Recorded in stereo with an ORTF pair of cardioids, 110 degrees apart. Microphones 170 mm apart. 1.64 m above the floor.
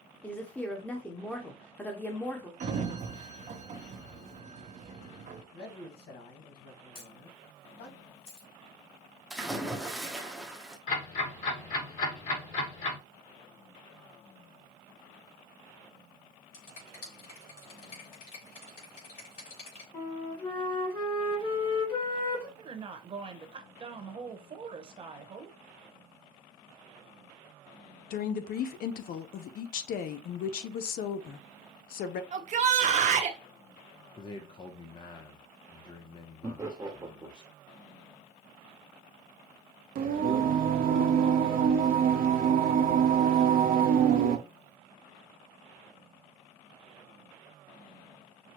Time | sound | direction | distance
0.2 | a woman speaking | 10° left | 1.2 m
2.6 | a sliding door | 45° right | 0.8 m
5.5 | a man speaking | 70° left | 1.7 m
7.0 | a camera shutter | 35° left | 3 m
9.3 | a splash | 5° right | 1.0 m
10.9 | ticking | 50° left | 3 m
16.5 | a finger snap | 55° left | 3.5 m
19.9 | a flute | 30° left | 1.8 m
22.6 | a woman speaking | 35° right | 1.2 m
28.1 | a woman speaking | 60° left | 0.7 m
32.3 | a shout | 45° right | 1.1 m
34.2 | a man speaking | 30° left | 0.8 m
36.4 | laughter | 15° right | 0.9 m
40.0 | singing | 60° right | 0.9 m